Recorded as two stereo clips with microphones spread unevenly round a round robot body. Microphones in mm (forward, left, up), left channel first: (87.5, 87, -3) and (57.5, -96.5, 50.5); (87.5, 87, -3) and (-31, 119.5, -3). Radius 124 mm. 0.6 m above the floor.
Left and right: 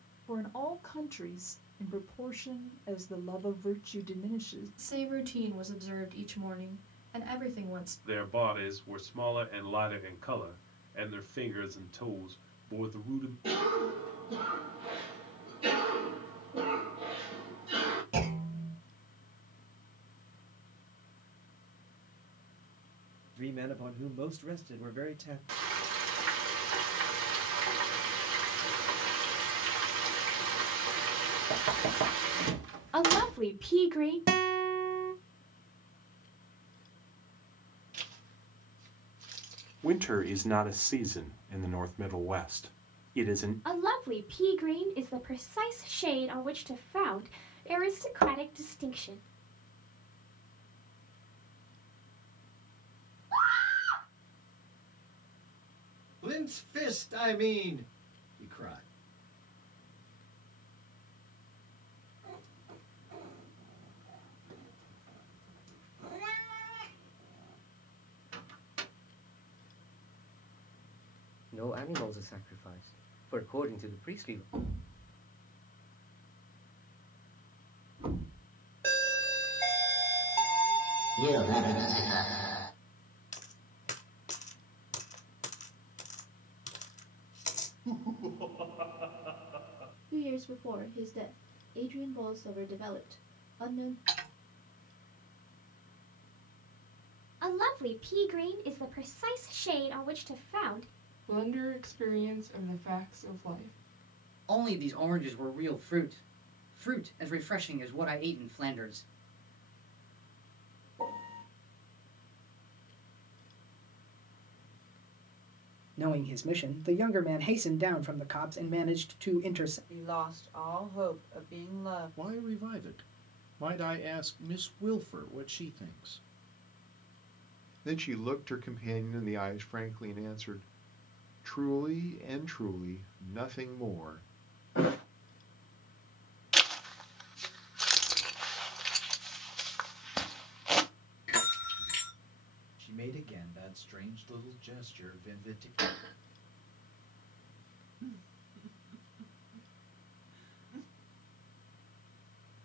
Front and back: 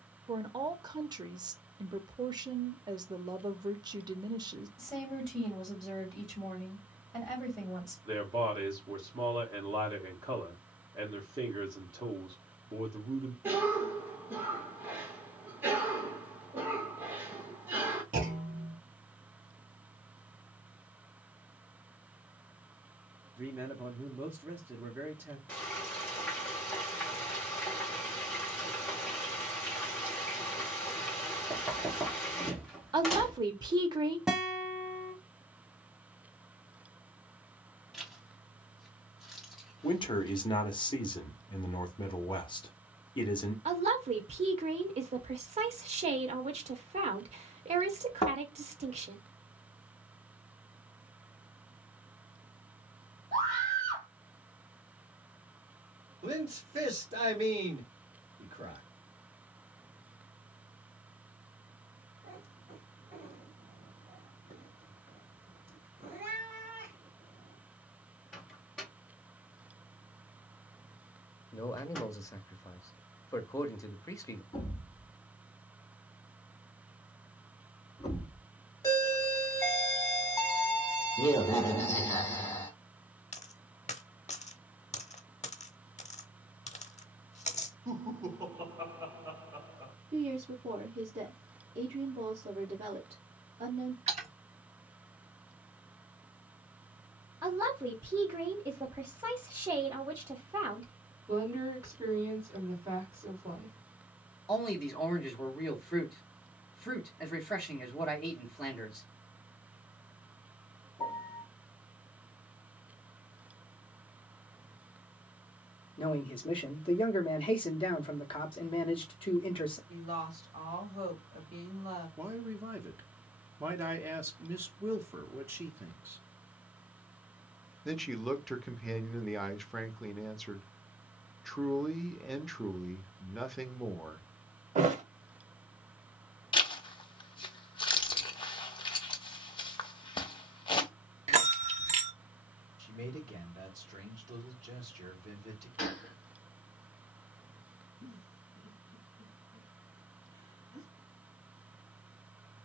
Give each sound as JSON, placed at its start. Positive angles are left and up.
{"t": 0.3, "sound": "a woman speaking", "azimuth_deg": 125, "distance_m": 0.7}
{"t": 4.8, "sound": "a woman speaking", "azimuth_deg": -85, "distance_m": 1.7}
{"t": 8.1, "sound": "a man speaking", "azimuth_deg": -145, "distance_m": 0.9}
{"t": 13.4, "sound": "a cough", "azimuth_deg": -160, "distance_m": 1.1}
{"t": 18.1, "sound": "a clunk", "azimuth_deg": -145, "distance_m": 0.9}
{"t": 23.4, "sound": "a man speaking", "azimuth_deg": -145, "distance_m": 0.6}
{"t": 25.5, "sound": "frying", "azimuth_deg": -95, "distance_m": 1.0}
{"t": 31.5, "sound": "knocking", "azimuth_deg": -100, "distance_m": 0.7}
{"t": 32.9, "sound": "a woman speaking", "azimuth_deg": 145, "distance_m": 0.8}
{"t": 34.3, "sound": "a guitar", "azimuth_deg": -110, "distance_m": 0.5}
{"t": 37.9, "sound": "a zipper", "azimuth_deg": -105, "distance_m": 0.9}
{"t": 39.8, "sound": "a man speaking", "azimuth_deg": 0, "distance_m": 0.9}
{"t": 43.6, "sound": "a woman speaking", "azimuth_deg": 165, "distance_m": 1.0}
{"t": 48.2, "sound": "a thud", "azimuth_deg": -90, "distance_m": 1.2}
{"t": 53.3, "sound": "a scream", "azimuth_deg": -145, "distance_m": 2.0}
{"t": 56.2, "sound": "a man speaking", "azimuth_deg": -150, "distance_m": 1.7}
{"t": 62.2, "sound": "a cat meowing", "azimuth_deg": -130, "distance_m": 1.6}
{"t": 68.3, "sound": "a microwave", "azimuth_deg": -100, "distance_m": 1.1}
{"t": 71.5, "sound": "a man speaking", "azimuth_deg": 35, "distance_m": 0.7}
{"t": 74.5, "sound": "a thud", "azimuth_deg": -70, "distance_m": 0.6}
{"t": 78.8, "sound": "a doorbell", "azimuth_deg": 35, "distance_m": 1.2}
{"t": 83.3, "sound": "a dropped coin", "azimuth_deg": 20, "distance_m": 0.8}
{"t": 87.8, "sound": "laughter", "azimuth_deg": -170, "distance_m": 1.2}
{"t": 90.1, "sound": "a woman speaking", "azimuth_deg": -155, "distance_m": 0.9}
{"t": 94.1, "sound": "a splash", "azimuth_deg": -160, "distance_m": 1.2}
{"t": 97.4, "sound": "a woman speaking", "azimuth_deg": -125, "distance_m": 1.3}
{"t": 101.3, "sound": "a woman speaking", "azimuth_deg": -130, "distance_m": 1.9}
{"t": 104.5, "sound": "a man speaking", "azimuth_deg": -90, "distance_m": 1.3}
{"t": 111.0, "sound": "a piano", "azimuth_deg": -30, "distance_m": 0.6}
{"t": 116.0, "sound": "a man speaking", "azimuth_deg": -35, "distance_m": 0.8}
{"t": 119.9, "sound": "a woman speaking", "azimuth_deg": -160, "distance_m": 2.0}
{"t": 122.2, "sound": "a man speaking", "azimuth_deg": -170, "distance_m": 0.6}
{"t": 127.8, "sound": "a man speaking", "azimuth_deg": 70, "distance_m": 0.6}
{"t": 134.8, "sound": "a thud", "azimuth_deg": 130, "distance_m": 0.7}
{"t": 136.5, "sound": "a zipper", "azimuth_deg": 15, "distance_m": 0.6}
{"t": 141.3, "sound": "a bell", "azimuth_deg": 145, "distance_m": 0.7}
{"t": 142.8, "sound": "a man speaking", "azimuth_deg": -165, "distance_m": 1.4}
{"t": 145.8, "sound": "a gunshot", "azimuth_deg": -75, "distance_m": 0.7}
{"t": 148.0, "sound": "a giggle", "azimuth_deg": -150, "distance_m": 2.0}